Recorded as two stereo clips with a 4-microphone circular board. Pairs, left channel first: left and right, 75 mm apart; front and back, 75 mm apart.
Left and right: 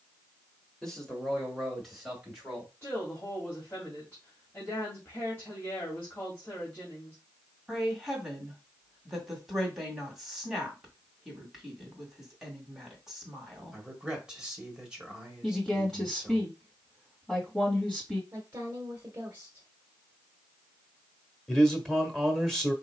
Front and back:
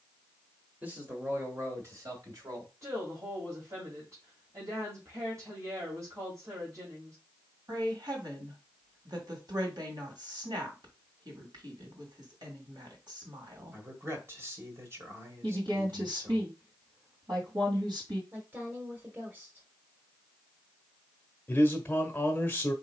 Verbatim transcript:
This is the royal road to self-control. Still, the hall was effeminate, and Anne's père Tellier was called Sarah Jennings. Pray heaven that the thread may not snap, he repeated with his enigmatic smile. I regret to see that your eye is... He began to so. speak, like one who speaks... Like dining with a ghost. It is upon honor, Sir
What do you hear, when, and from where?
0.8 s a man speaking: 155° left, 1.6 m; by 2.7 s 175° right, 2.5 m
2.8 s a woman speaking: 145° left, 2.0 m
7.7 s a woman speaking: 175° right, 2 m
13.7 s a man speaking: 165° right, 1.5 m
15.4 s a woman speaking: 170° left, 3 m
18.3 s a woman speaking: 135° right, 1.1 m
21.5 s a man speaking: 15° left, 1.1 m